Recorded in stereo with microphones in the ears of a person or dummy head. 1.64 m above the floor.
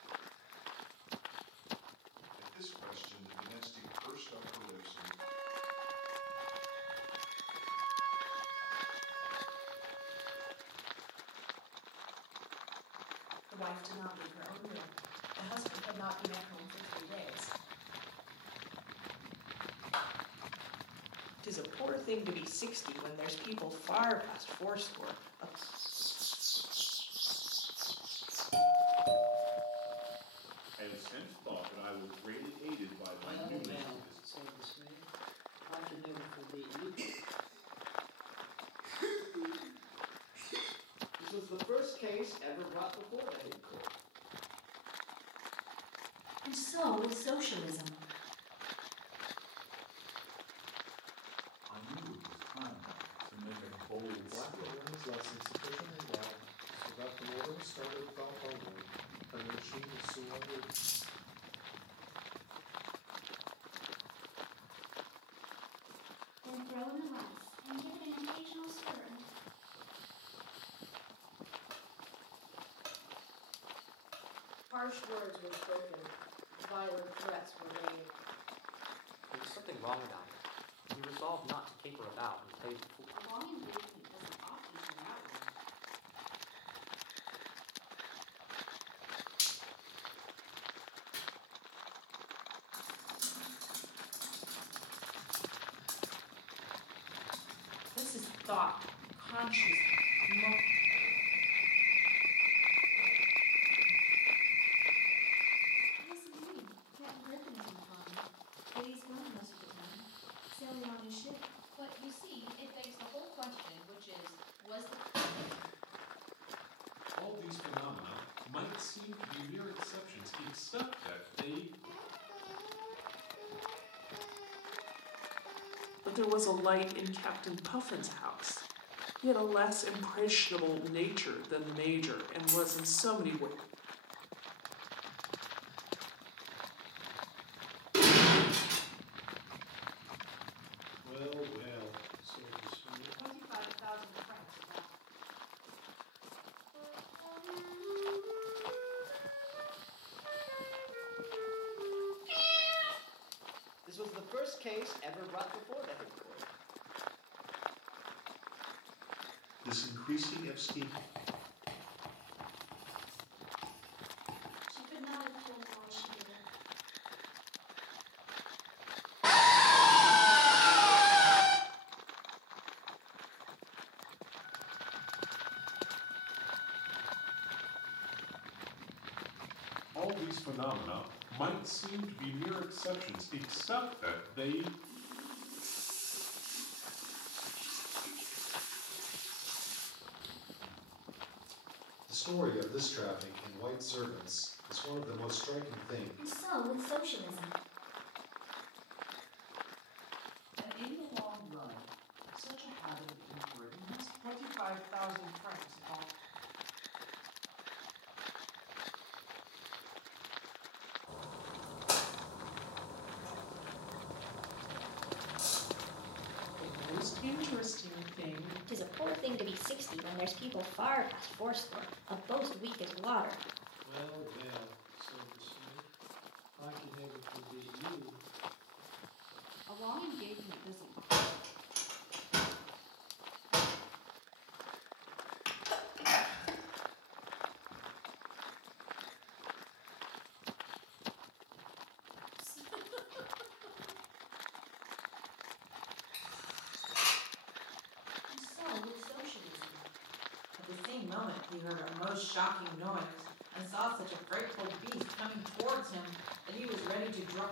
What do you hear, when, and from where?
2.4 s a man speaking: 55° right (ahead or behind), 1.4 m
5.2 s a flute: 75° right (ahead or behind), 0.5 m
13.5 s a woman speaking: 40° left (ahead or behind), 2.0 m
19.9 s a clap: 35° left (ahead or behind), 1.4 m
21.4 s a woman speaking: 65° left (ahead or behind), 0.7 m
25.6 s a bird: 60° right (ahead or behind), 1.4 m
28.5 s a doorbell: 80° right, 1.8 m
30.8 s a man speaking: 55° right (ahead or behind), 1.0 m
33.2 s a man speaking: 75° left (ahead or behind), 1.9 m
37.0 s a gasp: 55° right (ahead or behind), 0.5 m
41.2 s a man speaking: 80° left, 0.9 m
46.5 s a woman speaking: 85° left, 2.5 m
51.7 s a man speaking: 80° right, 0.8 m
54.3 s a man speaking: 20° left (ahead or behind), 0.8 m
60.7 s crumpling: 65° left (ahead or behind), 1.9 m
66.4 s a woman speaking: 85° right, 1.1 m
71.7 s a clunk: 20° right (ahead or behind), 0.7 m
74.7 s a woman speaking: 75° left (ahead or behind), 1.4 m
79.3 s a man speaking: 20° left (ahead or behind), 0.5 m
83.1 s a woman speaking: 60° left (ahead or behind), 1.9 m
89.4 s frying: 50° left (ahead or behind), 0.9 m
91.1 s chopping: 45° left (ahead or behind), 0.7 m
92.7 s typing on a keyboard: 25° right (ahead or behind), 1.4 m
98.0 s a woman speaking: 5° left (ahead or behind), 1.2 m
99.5 s an alarm: 35° left (ahead or behind), 0.6 m
106.0 s a woman speaking: 80° left, 2 m
111.8 s a woman speaking: 25° left (ahead or behind), 1.7 m
115.1 s a squeak: 20° right (ahead or behind), 1.1 m
117.2 s a man speaking: 80° left, 1.2 m
121.8 s a squeak: 55° left (ahead or behind), 1.3 m
126.0 s a woman speaking: 70° left (ahead or behind), 0.6 m
132.5 s a dropped coin: 5° left (ahead or behind), 1.6 m
137.9 s a gunshot: 60° right (ahead or behind), 1.6 m
141.0 s a man speaking: 60° left (ahead or behind), 2.0 m
143.2 s a woman speaking: 65° right (ahead or behind), 1.4 m
146.7 s a flute: 60° right (ahead or behind), 0.6 m
152.2 s a cat meowing: 10° right (ahead or behind), 1.4 m
153.9 s a man speaking: centre (ahead or behind), 0.7 m
159.6 s a man speaking: 75° left (ahead or behind), 2.0 m
161.0 s writing: 10° left (ahead or behind), 0.7 m
164.7 s a woman speaking: 70° right (ahead or behind), 2 m
169.2 s a scream: 5° left (ahead or behind), 0.6 m
174.4 s a flute: 50° left (ahead or behind), 2 m
179.9 s a man speaking: 15° left (ahead or behind), 0.7 m
184.8 s a running tap: 55° right (ahead or behind), 1.5 m
190.0 s chewing: 60° right (ahead or behind), 0.6 m
192.1 s a man speaking: 45° left (ahead or behind), 2.0 m
196.2 s a woman speaking: 80° left, 2.5 m
200.6 s a woman speaking: 70° right (ahead or behind), 1.8 m
204.2 s a woman speaking: 70° right (ahead or behind), 1.4 m
211.1 s a splash: 45° left (ahead or behind), 1.0 m
216.6 s a woman speaking: 50° left (ahead or behind), 1.4 m
218.7 s a woman speaking: 35° right (ahead or behind), 0.6 m
223.8 s a man speaking: 70° right (ahead or behind), 1.3 m
229.7 s a woman speaking: 45° right (ahead or behind), 0.5 m
231.1 s a door slam: 40° right (ahead or behind), 0.8 m
235.4 s a sneeze: 60° left (ahead or behind), 1.0 m
242.4 s a giggle: centre (ahead or behind), 0.8 m
246.1 s a camera shutter: 70° left (ahead or behind), 2 m
248.3 s a woman speaking: 55° right (ahead or behind), 1.2 m
250.6 s a woman speaking: 40° right (ahead or behind), 1.1 m